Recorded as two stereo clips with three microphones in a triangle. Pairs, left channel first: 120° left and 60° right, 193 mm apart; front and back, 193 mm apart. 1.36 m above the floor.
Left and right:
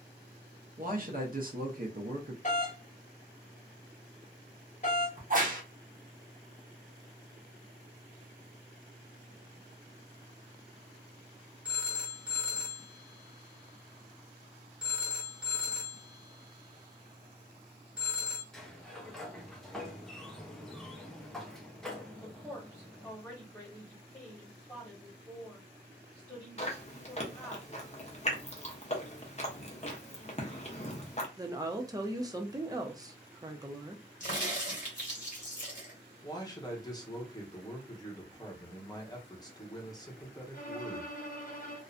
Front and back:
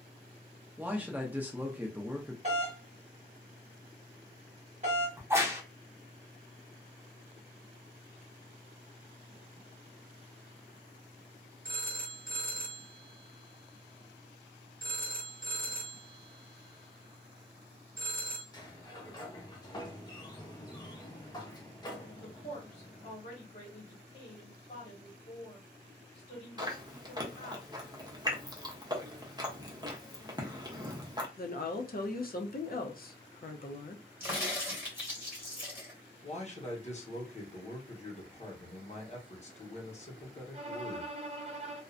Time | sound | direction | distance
0.8 | a man speaking | 95° right | 0.6 m
2.4 | a doorbell | 145° left | 1.1 m
5.2 | a crack | 100° right | 0.8 m
11.7 | a phone ringing | 145° right | 0.7 m
18.5 | a sliding door | 35° left | 0.7 m
22.2 | a woman speaking | 45° left | 1.2 m
26.6 | chewing | 130° left | 0.7 m
31.4 | a woman speaking | 10° left | 0.5 m
34.2 | a crack | 105° left | 1.4 m
36.2 | a man speaking | 50° left | 0.9 m
40.5 | a violin | 135° left | 0.8 m